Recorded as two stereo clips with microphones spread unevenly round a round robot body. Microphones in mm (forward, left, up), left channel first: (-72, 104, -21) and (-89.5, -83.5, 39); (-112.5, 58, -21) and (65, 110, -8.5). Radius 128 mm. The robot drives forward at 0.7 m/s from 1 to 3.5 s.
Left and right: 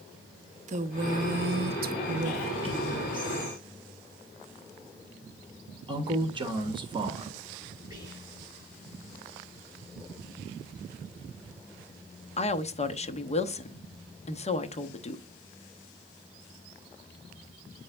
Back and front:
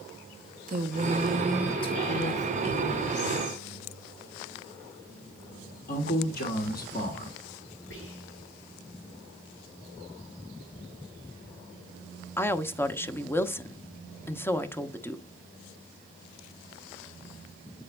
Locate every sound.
0.7 s a woman speaking: 30° right, 0.6 m; by 3.6 s 170° right, 1.4 m
5.9 s a man speaking: 170° right, 1.5 m
7.9 s whispering: 170° right, 6 m
12.4 s a woman speaking: 120° left, 0.8 m